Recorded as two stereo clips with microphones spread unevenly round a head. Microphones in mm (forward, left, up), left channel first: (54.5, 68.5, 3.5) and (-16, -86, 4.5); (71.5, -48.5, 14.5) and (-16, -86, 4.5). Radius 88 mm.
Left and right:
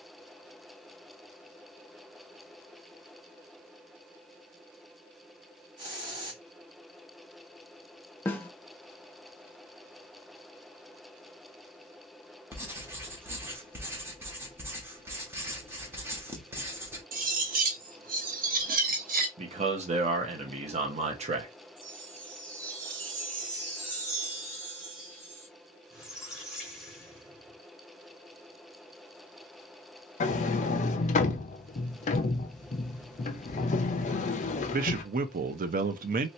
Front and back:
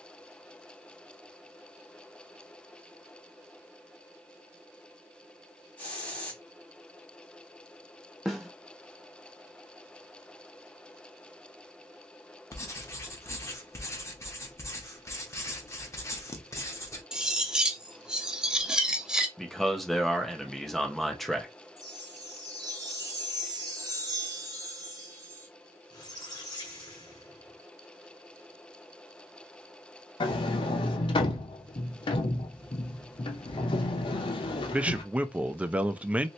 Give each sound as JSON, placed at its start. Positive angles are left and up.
{"t": 5.8, "sound": "a hiss", "azimuth_deg": -50, "distance_m": 2.0}
{"t": 8.2, "sound": "a snare drum", "azimuth_deg": 125, "distance_m": 0.6}
{"t": 12.5, "sound": "writing", "azimuth_deg": -40, "distance_m": 1.2}
{"t": 17.1, "sound": "cutlery clinking", "azimuth_deg": -75, "distance_m": 1.0}
{"t": 19.4, "sound": "a man speaking", "azimuth_deg": -70, "distance_m": 0.9}
{"t": 21.8, "sound": "a chime", "azimuth_deg": -105, "distance_m": 1.9}
{"t": 25.9, "sound": "a squeak", "azimuth_deg": -30, "distance_m": 1.6}
{"t": 30.2, "sound": "a sliding door", "azimuth_deg": 40, "distance_m": 0.6}
{"t": 34.7, "sound": "a man speaking", "azimuth_deg": -85, "distance_m": 0.5}